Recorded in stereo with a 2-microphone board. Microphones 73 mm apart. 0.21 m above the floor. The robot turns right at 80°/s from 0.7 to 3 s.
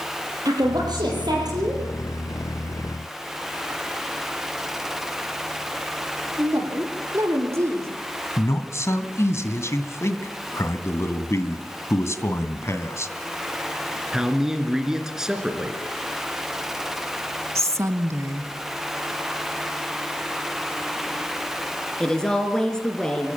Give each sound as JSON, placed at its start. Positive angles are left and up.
{"t": 0.5, "sound": "a woman speaking", "azimuth_deg": -125, "distance_m": 6.5}
{"t": 6.4, "sound": "a woman speaking", "side_deg": -40, "distance_m": 8.5}
{"t": 8.4, "sound": "a man speaking", "side_deg": 40, "distance_m": 1.9}
{"t": 14.1, "sound": "a man speaking", "side_deg": -10, "distance_m": 3.0}
{"t": 17.6, "sound": "a woman speaking", "side_deg": -40, "distance_m": 1.5}
{"t": 22.0, "sound": "a woman speaking", "side_deg": 10, "distance_m": 3.5}